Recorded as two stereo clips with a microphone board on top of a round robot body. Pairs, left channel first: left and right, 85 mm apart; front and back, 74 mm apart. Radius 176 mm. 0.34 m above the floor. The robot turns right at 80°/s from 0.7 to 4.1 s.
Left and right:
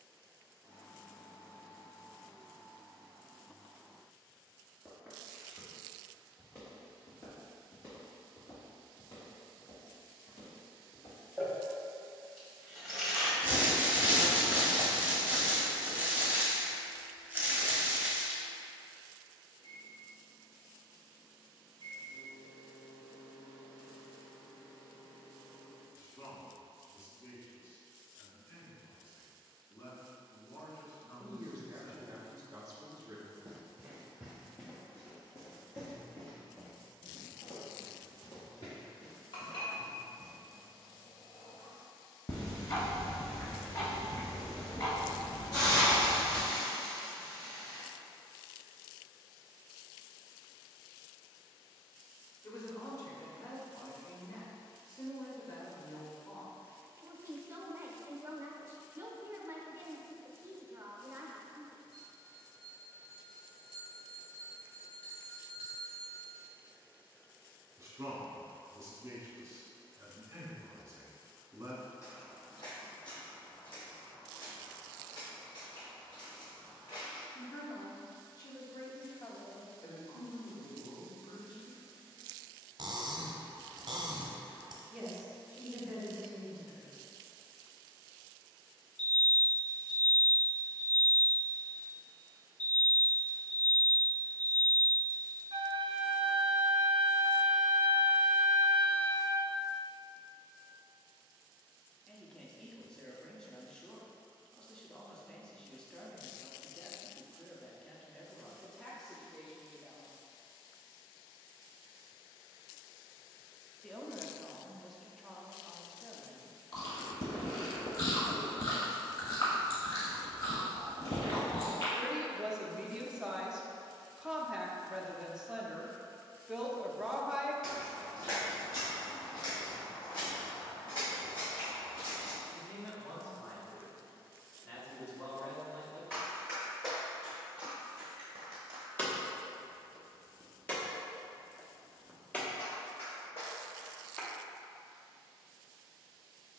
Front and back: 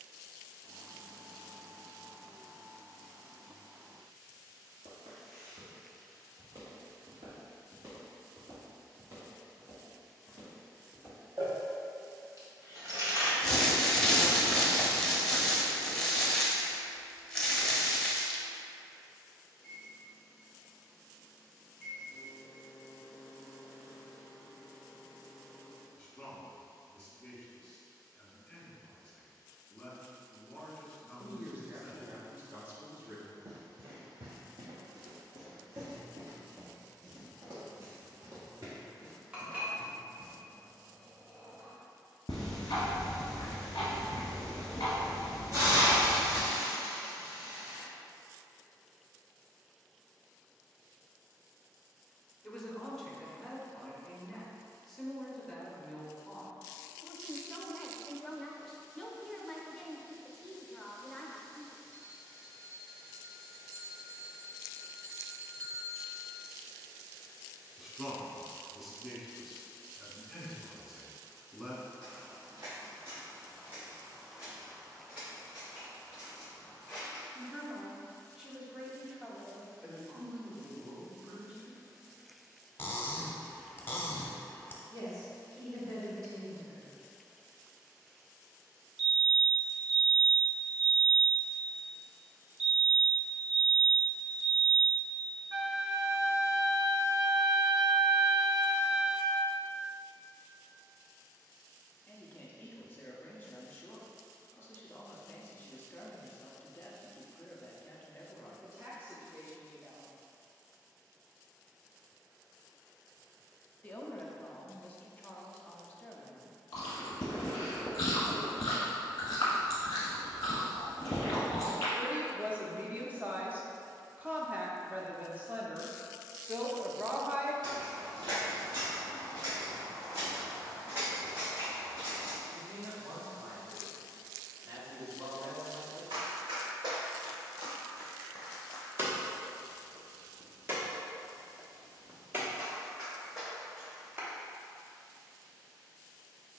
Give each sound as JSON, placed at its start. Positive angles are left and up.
{"t": 4.8, "sound": "footsteps", "azimuth_deg": -170, "distance_m": 1.9}
{"t": 11.4, "sound": "crumpling", "azimuth_deg": 180, "distance_m": 1.9}
{"t": 13.4, "sound": "crumpling", "azimuth_deg": -65, "distance_m": 1.2}
{"t": 19.6, "sound": "a microwave", "azimuth_deg": 80, "distance_m": 1.6}
{"t": 25.9, "sound": "a man speaking", "azimuth_deg": 60, "distance_m": 1.7}
{"t": 31.2, "sound": "a man speaking", "azimuth_deg": -135, "distance_m": 1.0}
{"t": 33.5, "sound": "running footsteps", "azimuth_deg": -140, "distance_m": 0.8}
{"t": 39.3, "sound": "dishes clattering", "azimuth_deg": 105, "distance_m": 1.4}
{"t": 42.3, "sound": "ticking", "azimuth_deg": 40, "distance_m": 0.6}
{"t": 45.5, "sound": "a hiss", "azimuth_deg": 135, "distance_m": 1.7}
{"t": 52.4, "sound": "a man speaking", "azimuth_deg": 80, "distance_m": 1.3}
{"t": 57.0, "sound": "a woman speaking", "azimuth_deg": -80, "distance_m": 0.9}
{"t": 61.9, "sound": "a bell", "azimuth_deg": 85, "distance_m": 1.5}
{"t": 67.8, "sound": "a man speaking", "azimuth_deg": -95, "distance_m": 1.2}
{"t": 72.0, "sound": "footsteps", "azimuth_deg": 150, "distance_m": 1.0}
{"t": 77.3, "sound": "a woman speaking", "azimuth_deg": 100, "distance_m": 1.0}
{"t": 79.8, "sound": "a man speaking", "azimuth_deg": 105, "distance_m": 1.6}
{"t": 82.8, "sound": "cutlery clinking", "azimuth_deg": -60, "distance_m": 0.7}
{"t": 84.9, "sound": "a woman speaking", "azimuth_deg": 180, "distance_m": 1.9}
{"t": 89.0, "sound": "a fire alarm", "azimuth_deg": 95, "distance_m": 1.8}
{"t": 95.5, "sound": "a flute", "azimuth_deg": -100, "distance_m": 0.6}
{"t": 102.1, "sound": "a man speaking", "azimuth_deg": 20, "distance_m": 1.0}
{"t": 108.6, "sound": "a woman speaking", "azimuth_deg": 165, "distance_m": 1.1}
{"t": 113.8, "sound": "a woman speaking", "azimuth_deg": 5, "distance_m": 0.8}
{"t": 116.7, "sound": "chewing", "azimuth_deg": 45, "distance_m": 0.9}
{"t": 122.0, "sound": "a woman speaking", "azimuth_deg": -165, "distance_m": 0.8}
{"t": 127.6, "sound": "footsteps", "azimuth_deg": 180, "distance_m": 0.8}
{"t": 132.5, "sound": "a man speaking", "azimuth_deg": 145, "distance_m": 1.8}
{"t": 136.1, "sound": "running footsteps", "azimuth_deg": 170, "distance_m": 1.7}
{"t": 139.0, "sound": "hammering", "azimuth_deg": 150, "distance_m": 1.3}
{"t": 142.6, "sound": "running footsteps", "azimuth_deg": 105, "distance_m": 1.9}
{"t": 144.2, "sound": "a clap", "azimuth_deg": 155, "distance_m": 1.1}